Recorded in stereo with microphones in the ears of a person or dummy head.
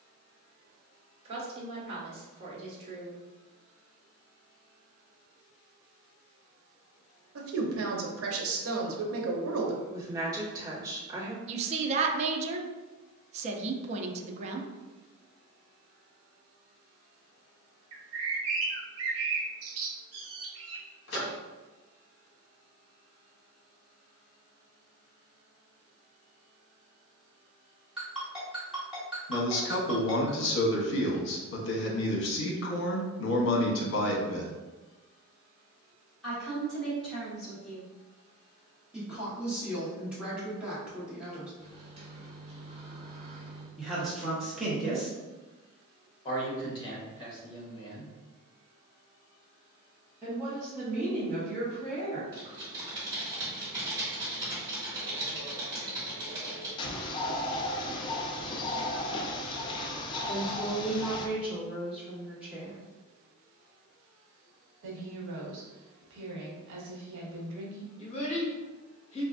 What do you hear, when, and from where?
1.2 s a woman speaking: 30° right (ahead or behind), 1.3 m
7.3 s a woman speaking: 75° right (ahead or behind), 0.8 m
9.9 s a woman speaking: 15° right (ahead or behind), 1.2 m
11.5 s a woman speaking: 35° right (ahead or behind), 0.5 m
17.9 s a bird: 80° right, 0.6 m
21.1 s a microwave: 70° left (ahead or behind), 0.8 m
28.0 s a ringtone: centre (ahead or behind), 1.9 m
29.3 s a man speaking: 75° left (ahead or behind), 0.8 m
36.2 s a woman speaking: 10° left (ahead or behind), 1.6 m
38.9 s a woman speaking: centre (ahead or behind), 1.7 m
41.6 s a microwave: 35° right (ahead or behind), 1.3 m
43.8 s a man speaking: 5° left (ahead or behind), 0.8 m
46.2 s a man speaking: 30° left (ahead or behind), 1.3 m
50.2 s a woman speaking: 5° right (ahead or behind), 1.0 m
52.3 s typing on a keyboard: 15° right (ahead or behind), 1.7 m
56.8 s a bird: 35° left (ahead or behind), 0.5 m
60.3 s a woman speaking: centre (ahead or behind), 1.9 m
64.8 s a woman speaking: 70° right (ahead or behind), 1.2 m
68.0 s a child speaking: 40° left (ahead or behind), 1.1 m